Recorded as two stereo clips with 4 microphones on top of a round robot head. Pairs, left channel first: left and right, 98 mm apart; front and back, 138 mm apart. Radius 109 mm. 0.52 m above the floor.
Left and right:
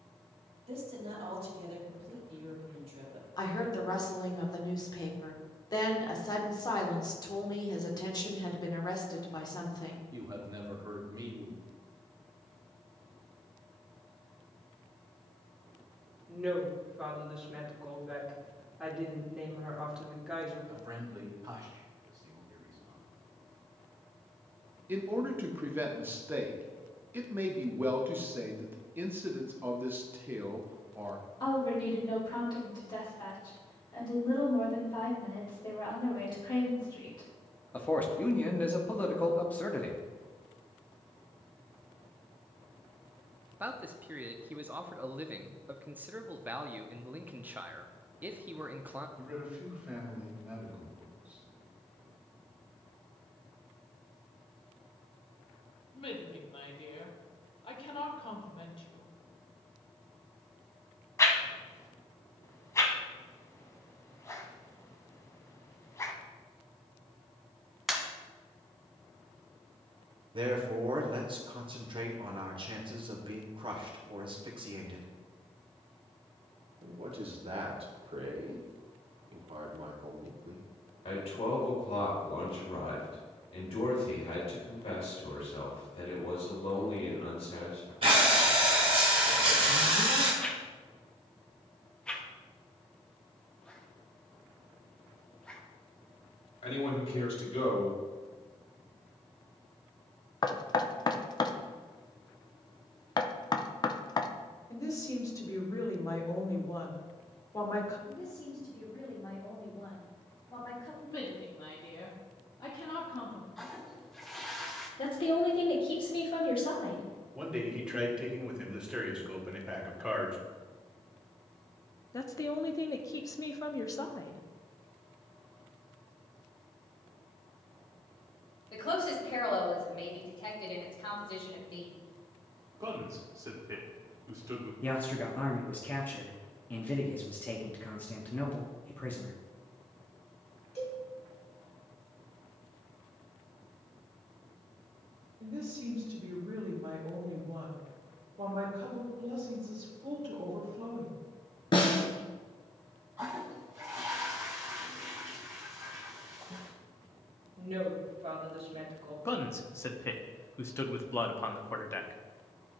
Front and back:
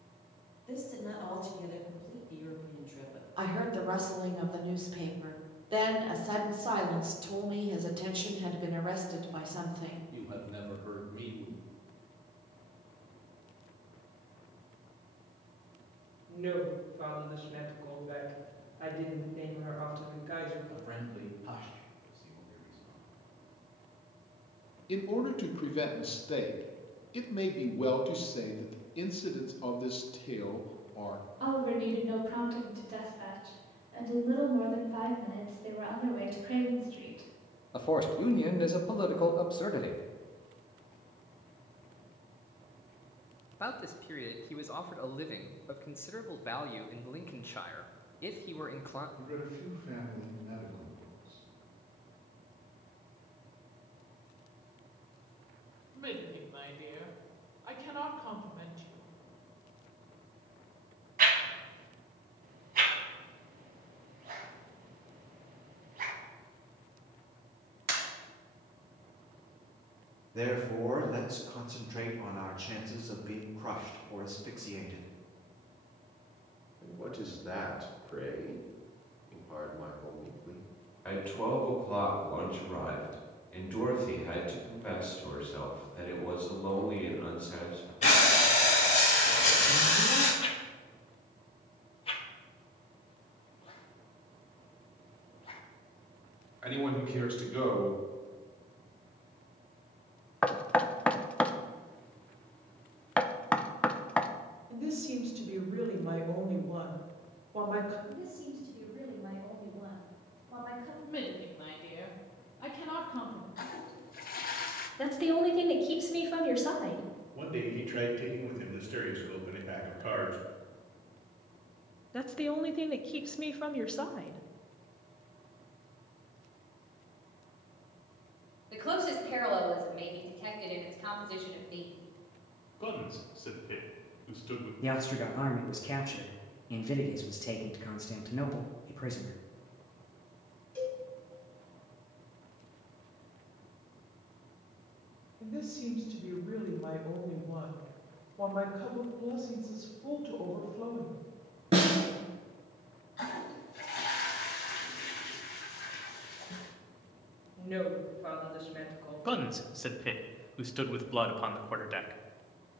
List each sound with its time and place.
0.7 s a woman speaking: 80° right, 2.5 m
3.4 s a woman speaking: 130° left, 1.8 m
10.1 s a man speaking: 125° right, 1.4 m
16.3 s a woman speaking: 170° right, 1.8 m
20.7 s a man speaking: 135° right, 2.5 m
24.9 s a man speaking: 25° right, 0.8 m
31.4 s a woman speaking: 130° left, 3 m
37.7 s a man speaking: 30° left, 1.0 m
43.6 s a man speaking: 50° right, 0.6 m
49.2 s a man speaking: 165° right, 2.5 m
55.9 s a woman speaking: 115° left, 1.6 m
61.2 s a whoosh: 150° left, 0.9 m
67.9 s a pop: 175° right, 2 m
70.3 s a man speaking: 115° right, 1.9 m
76.8 s a man speaking: 95° right, 1.8 m
81.0 s a man speaking: 80° left, 2.5 m
88.0 s breathing: 45° right, 1.2 m
90.4 s a whoosh: 15° left, 0.8 m
96.6 s a man speaking: 100° left, 3 m
100.4 s knocking: 80° left, 0.6 m
104.7 s a woman speaking: 145° left, 1.8 m
108.1 s a woman speaking: 130° left, 1.8 m
111.0 s a woman speaking: 60° left, 1.2 m
113.6 s a toilet flushing: 5° left, 0.6 m
115.0 s a woman speaking: 90° left, 1.8 m
117.3 s a man speaking: 170° right, 1.8 m
122.1 s a woman speaking: 80° left, 0.8 m
128.7 s a woman speaking: 125° left, 2.5 m
132.8 s a man speaking: 40° right, 1.5 m
134.8 s a man speaking: 35° left, 0.8 m
140.8 s a cowbell: 80° left, 3 m
145.4 s a woman speaking: 110° right, 2 m
151.7 s a snare drum: 130° left, 2.0 m
153.2 s a toilet flushing: 10° right, 0.5 m
157.6 s a woman speaking: 95° right, 2 m
159.2 s a man speaking: 85° left, 0.8 m